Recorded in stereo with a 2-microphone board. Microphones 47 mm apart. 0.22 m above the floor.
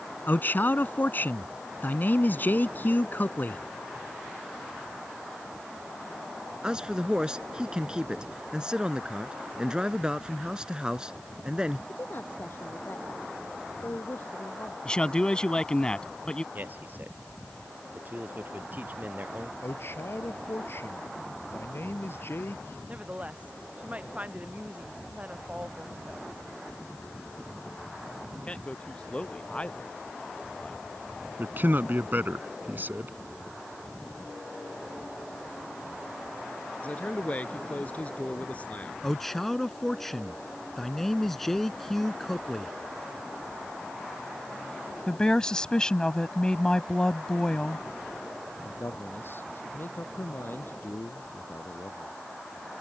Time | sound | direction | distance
0.3 | a man speaking | 45° left (ahead or behind) | ?
6.6 | a man speaking | 20° right (ahead or behind) | ?
11.9 | a woman speaking | 50° left (ahead or behind) | ?
14.8 | a man speaking | 20° left (ahead or behind) | ?
16.5 | a man speaking | 45° right (ahead or behind) | ?
19.6 | a man speaking | 60° left (ahead or behind) | ?
22.9 | a woman speaking | 30° right (ahead or behind) | ?
28.4 | a man speaking | 25° left (ahead or behind) | ?
31.4 | a man speaking | 45° right (ahead or behind) | ?
36.8 | a man speaking | 35° left (ahead or behind) | ?
39.0 | a man speaking | 5° left (ahead or behind) | ?
45.1 | a woman speaking | 15° left (ahead or behind) | ?
48.6 | a man speaking | 55° left (ahead or behind) | ?